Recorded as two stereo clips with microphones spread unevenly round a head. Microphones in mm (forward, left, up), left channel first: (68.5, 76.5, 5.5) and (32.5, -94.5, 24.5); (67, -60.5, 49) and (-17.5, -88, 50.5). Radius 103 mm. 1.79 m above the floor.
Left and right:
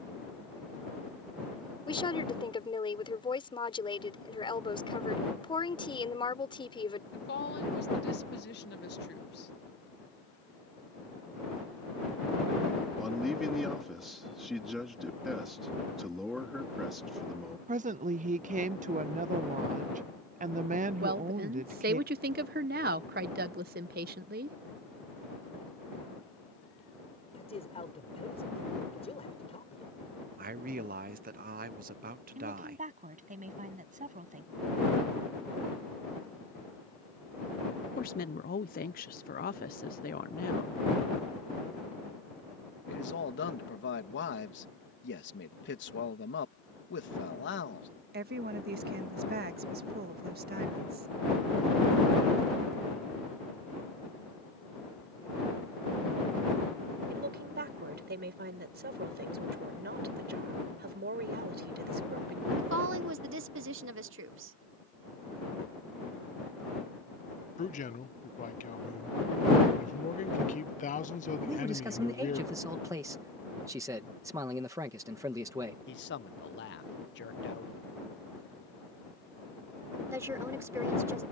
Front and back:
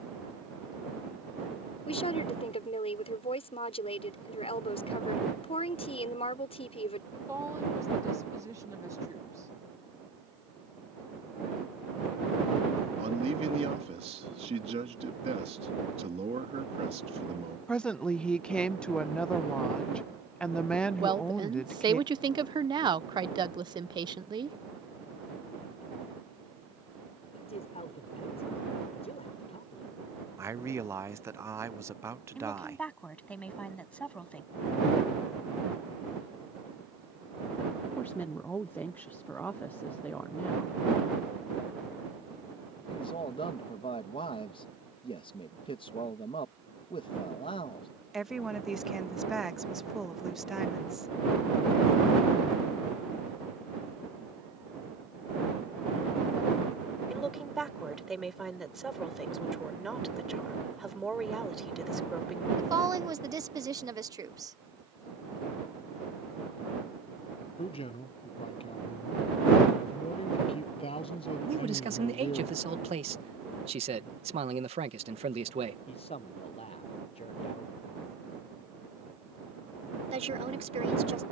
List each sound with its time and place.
1.9 s a woman speaking: 15° left
7.1 s a woman speaking: 125° left
13.0 s a man speaking: 170° left
17.7 s a woman speaking: 60° right
21.0 s a woman speaking: 135° right
27.3 s a man speaking: 20° left
30.4 s a man speaking: 110° right
32.4 s a woman speaking: 60° right
38.0 s a woman speaking: 95° left
42.9 s a man speaking: 65° left
48.1 s a woman speaking: 75° right
57.1 s a woman speaking: 75° right
62.6 s a woman speaking: 115° right
67.6 s a man speaking: 35° left
71.5 s a man speaking: 175° right
75.9 s a man speaking: 60° left
80.1 s a woman speaking: straight behind